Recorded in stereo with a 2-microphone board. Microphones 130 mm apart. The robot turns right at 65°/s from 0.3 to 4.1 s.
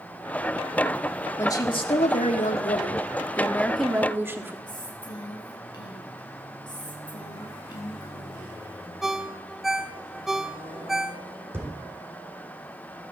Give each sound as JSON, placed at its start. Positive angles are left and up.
{"t": 1.4, "sound": "a woman speaking", "azimuth_deg": 25, "distance_m": 1.7}
{"t": 4.7, "sound": "a woman speaking", "side_deg": 35, "distance_m": 6.0}
{"t": 9.0, "sound": "a ringtone", "side_deg": -5, "distance_m": 1.1}
{"t": 11.5, "sound": "a thud", "side_deg": -15, "distance_m": 3.5}